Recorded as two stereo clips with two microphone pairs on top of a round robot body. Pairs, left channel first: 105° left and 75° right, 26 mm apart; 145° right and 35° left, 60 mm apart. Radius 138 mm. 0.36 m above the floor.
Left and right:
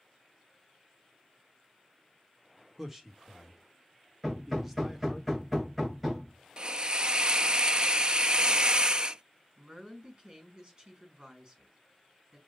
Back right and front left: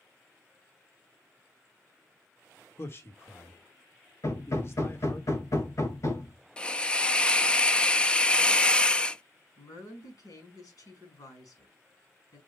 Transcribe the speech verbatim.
Hush, he cried. Is thy heart? Merlin became his chief advisor, and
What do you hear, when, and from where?
2.8 s a man speaking: 160° right, 1.9 m
4.2 s hammering: 170° right, 2 m
6.6 s a hiss: 95° right, 0.8 m
9.6 s a woman speaking: 140° right, 5 m